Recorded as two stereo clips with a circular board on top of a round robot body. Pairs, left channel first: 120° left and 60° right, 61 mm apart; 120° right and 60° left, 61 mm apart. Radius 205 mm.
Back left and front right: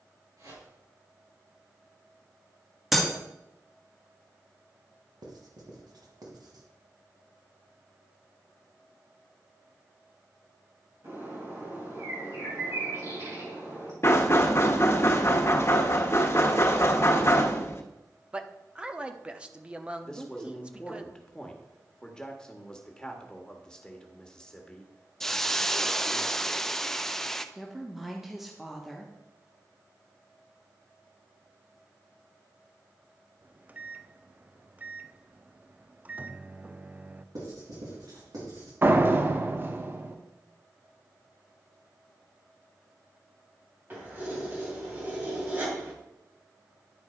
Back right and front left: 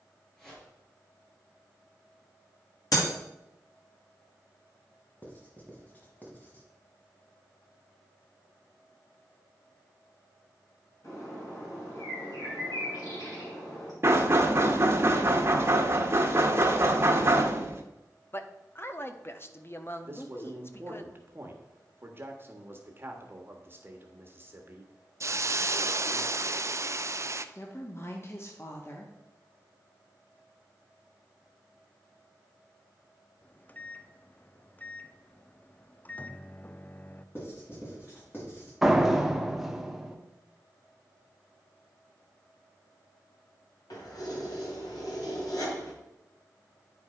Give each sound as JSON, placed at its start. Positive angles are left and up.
{"t": 0.4, "sound": "a whoosh", "azimuth_deg": -40, "distance_m": 4.5}
{"t": 2.9, "sound": "breaking glass", "azimuth_deg": -145, "distance_m": 2.0}
{"t": 5.2, "sound": "writing", "azimuth_deg": -55, "distance_m": 1.4}
{"t": 11.0, "sound": "a bird", "azimuth_deg": -95, "distance_m": 4.5}
{"t": 14.0, "sound": "knocking", "azimuth_deg": 90, "distance_m": 1.3}
{"t": 18.3, "sound": "a man speaking", "azimuth_deg": -120, "distance_m": 1.0}
{"t": 20.0, "sound": "a man speaking", "azimuth_deg": 50, "distance_m": 1.7}
{"t": 25.2, "sound": "a hiss", "azimuth_deg": 40, "distance_m": 0.7}
{"t": 27.6, "sound": "a woman speaking", "azimuth_deg": -145, "distance_m": 1.2}
{"t": 33.4, "sound": "a microwave", "azimuth_deg": -95, "distance_m": 0.6}
{"t": 37.4, "sound": "writing", "azimuth_deg": -65, "distance_m": 3.5}
{"t": 38.8, "sound": "a door slam", "azimuth_deg": -25, "distance_m": 1.1}
{"t": 43.9, "sound": "keys jangling", "azimuth_deg": -115, "distance_m": 2.5}